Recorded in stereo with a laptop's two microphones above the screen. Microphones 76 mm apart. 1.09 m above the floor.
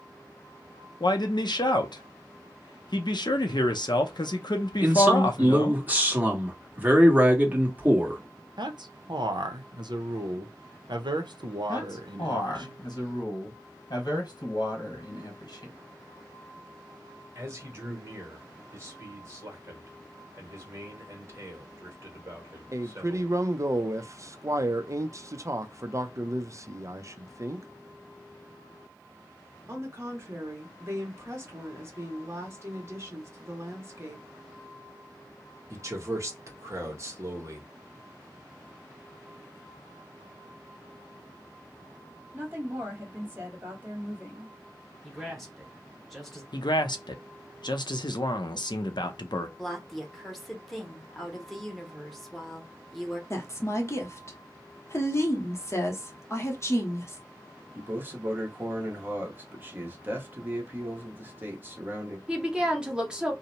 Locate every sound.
1.0 s a man speaking: 80° left, 0.5 m
4.8 s a man speaking: 20° right (ahead or behind), 1.2 m
8.6 s a man speaking: 75° right (ahead or behind), 0.6 m
11.7 s a man speaking: 65° left (ahead or behind), 1.1 m
17.4 s a man speaking: 35° right (ahead or behind), 1.5 m
22.7 s a man speaking: 40° right (ahead or behind), 0.5 m
29.7 s a woman speaking: 35° right (ahead or behind), 1.2 m
35.7 s a man speaking: 40° right (ahead or behind), 1.2 m
42.3 s a woman speaking: 30° right (ahead or behind), 1.4 m
45.0 s a man speaking: centre (ahead or behind), 0.9 m
46.5 s a man speaking: 80° left, 0.6 m
49.6 s a woman speaking: centre (ahead or behind), 0.7 m
53.3 s a woman speaking: 40° left (ahead or behind), 0.8 m
57.8 s a man speaking: 25° right (ahead or behind), 1.1 m
62.3 s a woman speaking: 10° right (ahead or behind), 0.8 m